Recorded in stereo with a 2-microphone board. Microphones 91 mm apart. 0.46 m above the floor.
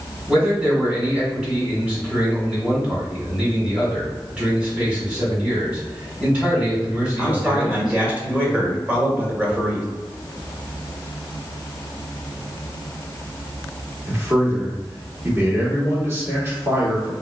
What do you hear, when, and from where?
0.3 s a man speaking: 15° right (ahead or behind), 1.7 m
7.2 s a man speaking: 20° right (ahead or behind), 1.2 m
14.1 s a man speaking: 25° right (ahead or behind), 1.2 m